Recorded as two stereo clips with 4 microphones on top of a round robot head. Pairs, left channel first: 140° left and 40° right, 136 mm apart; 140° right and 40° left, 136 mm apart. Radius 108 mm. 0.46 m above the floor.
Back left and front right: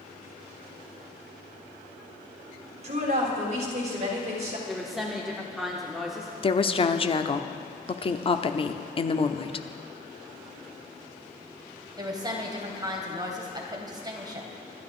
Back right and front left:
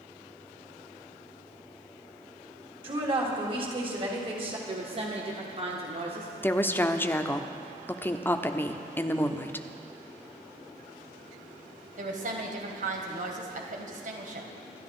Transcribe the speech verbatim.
True enough, the least taste of anything except there were so many different kinds of noises. There was John Jago, looking up at me in the moonlight. There were so many different kinds of noises, I couldn't distinguish it.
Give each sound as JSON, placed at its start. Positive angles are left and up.
{"t": 2.8, "sound": "a woman speaking", "azimuth_deg": -5, "distance_m": 3.5}
{"t": 4.7, "sound": "a woman speaking", "azimuth_deg": 45, "distance_m": 1.7}
{"t": 6.4, "sound": "a woman speaking", "azimuth_deg": 155, "distance_m": 1.0}
{"t": 12.0, "sound": "a woman speaking", "azimuth_deg": 20, "distance_m": 2.5}